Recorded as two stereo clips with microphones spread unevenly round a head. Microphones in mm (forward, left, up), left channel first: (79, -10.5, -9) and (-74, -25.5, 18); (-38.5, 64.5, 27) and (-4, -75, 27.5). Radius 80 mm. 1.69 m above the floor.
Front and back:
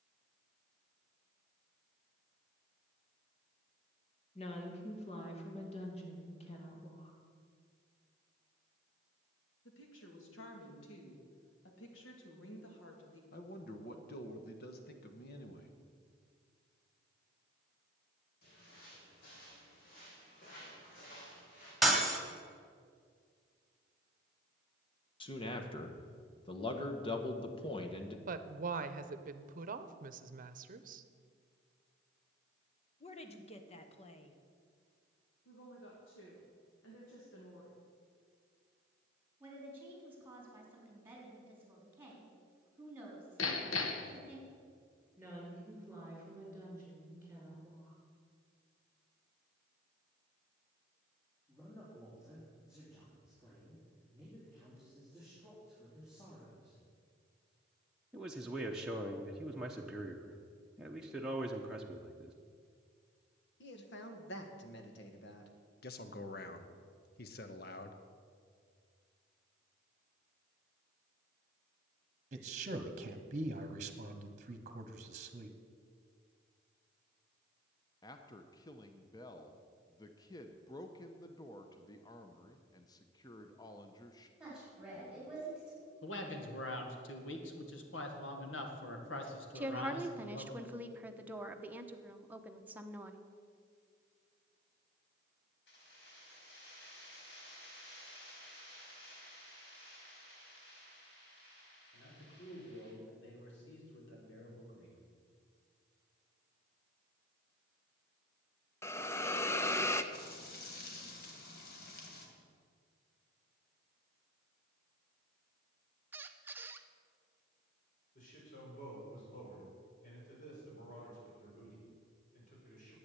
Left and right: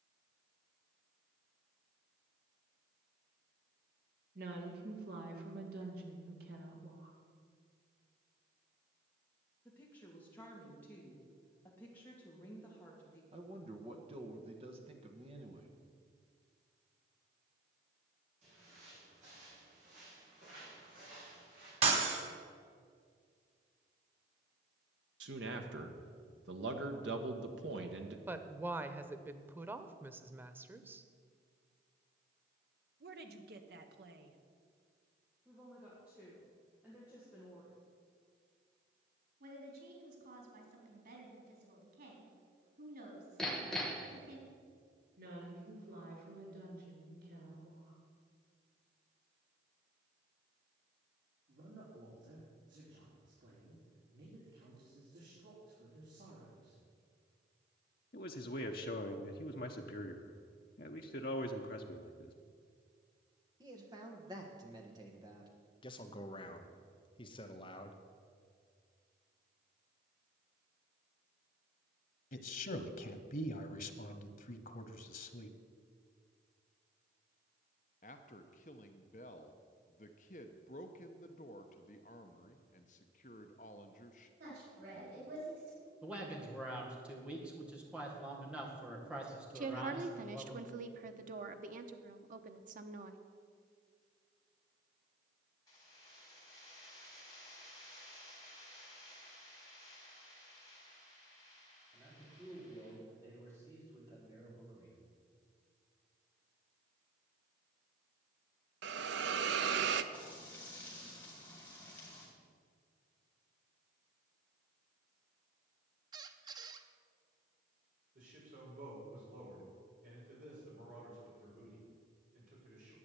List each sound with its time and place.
4.3 s a woman speaking: 45° right, 2.5 m
9.7 s a woman speaking: 25° left, 2.5 m
13.3 s a man speaking: 20° right, 1.3 m
18.4 s footsteps: 25° right, 5.5 m; by 21.7 s 35° right, 7.5 m
21.8 s breaking glass: 100° right, 1.8 m
25.2 s a man speaking: 55° right, 1.4 m
28.3 s a woman speaking: 150° right, 0.8 m
33.0 s a woman speaking: 45° right, 1.3 m
35.5 s a woman speaking: 5° left, 2.5 m
39.4 s a woman speaking: 95° right, 4 m
43.4 s hammering: 15° left, 1.2 m
45.2 s a woman speaking: 95° right, 6 m
51.5 s a man speaking: 70° right, 4 m
58.1 s a man speaking: 110° left, 0.8 m
63.6 s a man speaking: 10° right, 1.7 m
65.8 s a man speaking: 40° left, 0.9 m
72.3 s a man speaking: 135° left, 1.0 m
78.0 s a man speaking: 75° left, 0.8 m
84.4 s a woman speaking: 90° right, 5.5 m
86.0 s a man speaking: 5° left, 1.9 m
89.5 s a woman speaking: 100° right, 1.0 m
95.7 s keys jangling: 35° left, 5 m
101.9 s a man speaking: 5° right, 5 m
108.8 s a hiss: 70° right, 0.7 m
110.1 s frying: 25° left, 2 m
116.1 s a squeak: 120° right, 0.7 m
118.2 s a man speaking: 35° right, 5.5 m